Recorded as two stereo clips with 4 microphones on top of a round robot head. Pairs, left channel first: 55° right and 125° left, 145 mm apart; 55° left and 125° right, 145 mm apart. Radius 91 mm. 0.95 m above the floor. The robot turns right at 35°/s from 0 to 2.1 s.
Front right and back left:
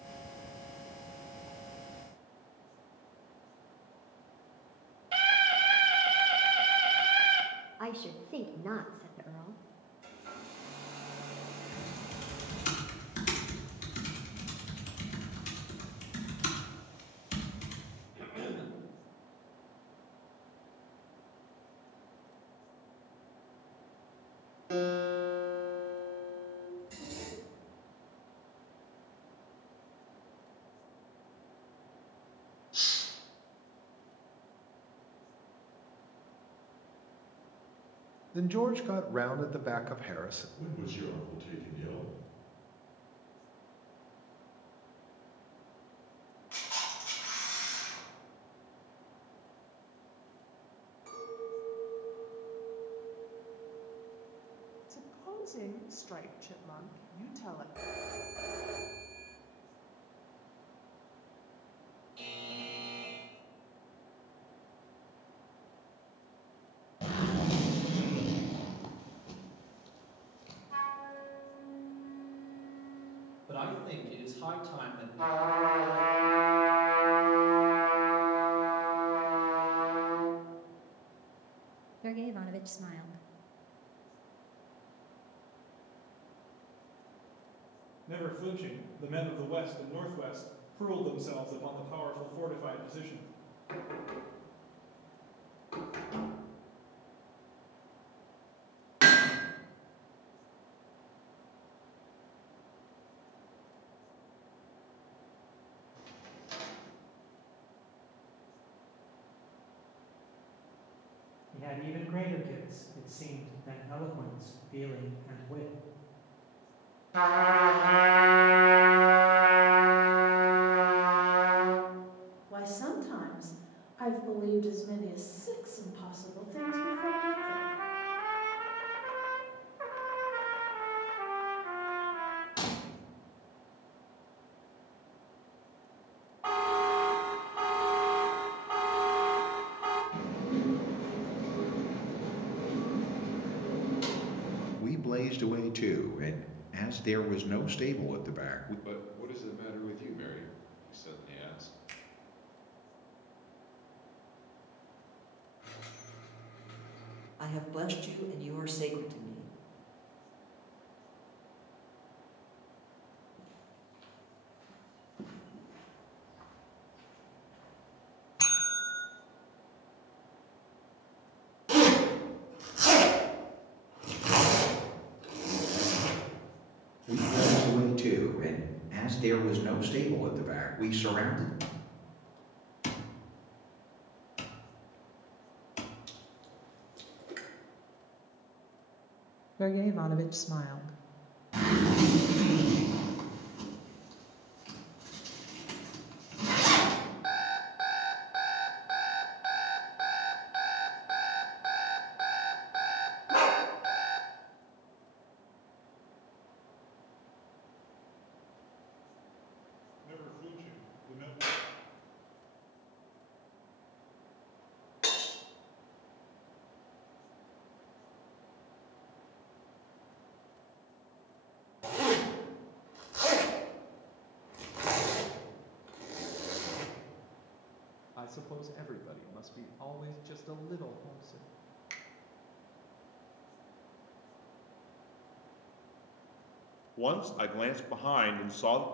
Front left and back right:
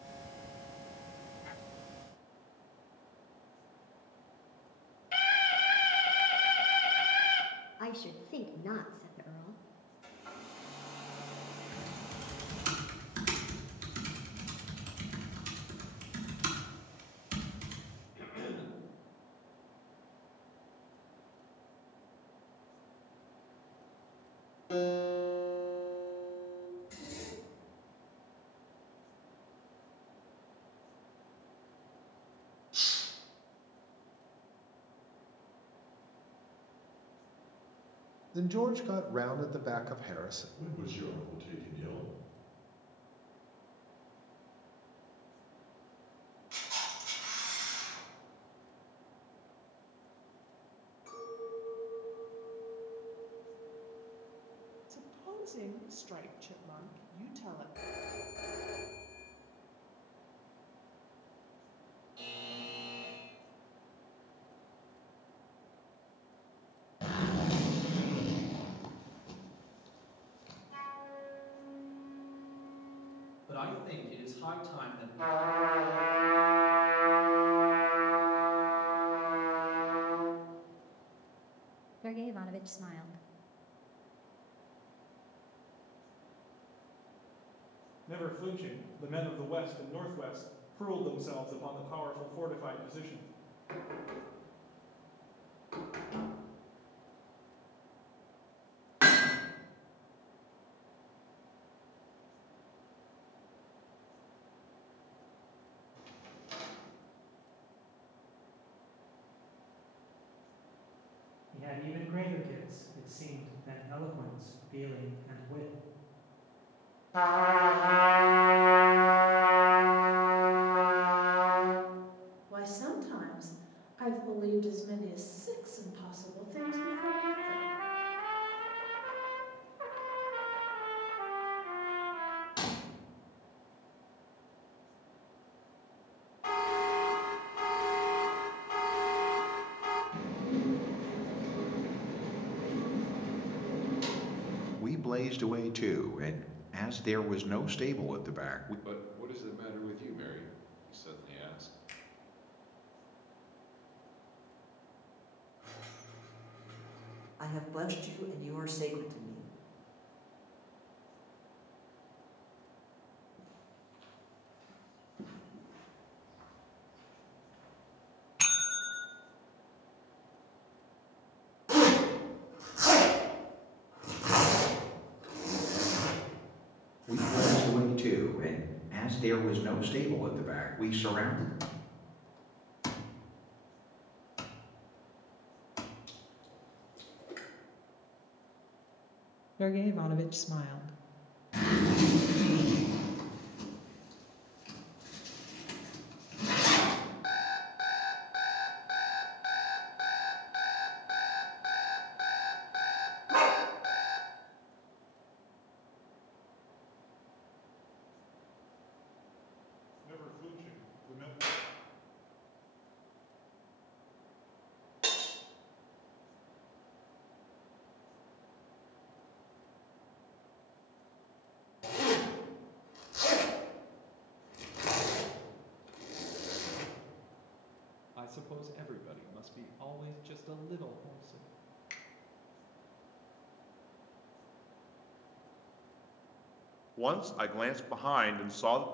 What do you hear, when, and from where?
5.1 s a scream: 70° left, 1.4 m
7.8 s a woman speaking: 45° left, 0.6 m
10.0 s a hair dryer: 145° left, 3 m
11.7 s typing on a keyboard: 95° right, 1.4 m
18.1 s a cough: 70° left, 2.5 m
24.7 s a guitar: 105° left, 1.8 m
26.8 s a zipper: 70° left, 2 m
32.7 s a hiss: 120° right, 3 m
38.3 s a man speaking: 165° right, 0.7 m
40.6 s a man speaking: 95° right, 2.5 m
46.5 s a camera shutter: 130° right, 2.5 m
51.1 s a clink: 95° left, 3.5 m
54.9 s a woman speaking: 120° right, 0.9 m
57.8 s a phone ringing: 50° left, 1.6 m
62.2 s a buzzer: 175° left, 1.9 m
67.0 s a zipper: straight ahead, 1.0 m
70.7 s a flute: 100° left, 1.6 m
73.5 s a man speaking: 70° left, 3 m
75.2 s a trumpet: 175° right, 3 m
82.0 s a woman speaking: 150° left, 0.6 m
88.1 s a man speaking: 135° left, 1.1 m
93.7 s knocking: 105° right, 2.5 m
96.1 s a snare drum: 65° left, 1.8 m
99.0 s hammering: 160° left, 1.3 m
106.0 s a crack: 175° right, 2.0 m
111.5 s a man speaking: 130° right, 1.3 m
117.1 s a trumpet: 125° left, 1.4 m
122.5 s a woman speaking: 130° right, 2 m
126.5 s a trumpet: 170° right, 1.0 m
132.6 s a gunshot: straight ahead, 0.8 m
136.4 s a buzzer: 50° left, 1.7 m
140.1 s dishes clattering: 110° right, 3 m
144.8 s a man speaking: 30° right, 0.6 m
148.8 s a man speaking: 80° right, 1.2 m
151.9 s a finger snap: 85° left, 1.1 m
155.6 s a squeak: 50° right, 0.8 m
157.4 s a woman speaking: 165° left, 1.5 m
163.4 s footsteps: 165° left, 1.7 m; by 168.1 s 130° right, 5 m
168.4 s a bell: 35° right, 0.6 m
171.7 s a zipper: 165° left, 1.7 m
177.1 s a man speaking: 135° left, 2.5 m
181.6 s an alarm clock: 10° right, 0.6 m
186.1 s chewing: 130° left, 1.7 m
189.6 s a woman speaking: 10° left, 0.6 m
191.5 s a zipper: 75° left, 3 m
197.2 s an alarm clock: 45° left, 0.8 m
203.3 s a dog barking: 95° right, 1.4 m
210.0 s a man speaking: 135° left, 2.5 m
211.4 s a clap: 100° right, 3 m
215.0 s breaking glass: 70° right, 1.2 m
221.8 s a zipper: 50° left, 1.4 m
228.2 s a man speaking: 110° right, 0.7 m
231.9 s a finger snap: 80° left, 1.1 m
237.0 s a man speaking: 30° right, 0.6 m